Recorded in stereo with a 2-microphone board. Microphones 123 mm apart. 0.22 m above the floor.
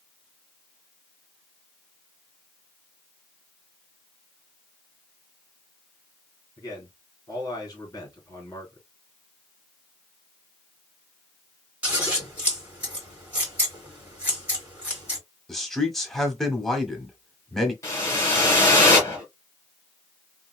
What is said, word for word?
Again, all eyes were bent upon Margaret. The streets have been widened. Many...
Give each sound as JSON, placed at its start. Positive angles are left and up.
{"t": 6.6, "sound": "a man speaking", "side_deg": 30, "distance_m": 2.5}
{"t": 11.8, "sound": "scissors", "side_deg": -10, "distance_m": 2.5}
{"t": 15.5, "sound": "a man speaking", "side_deg": 5, "distance_m": 1.3}
{"t": 17.8, "sound": "a whoosh", "side_deg": 25, "distance_m": 2.0}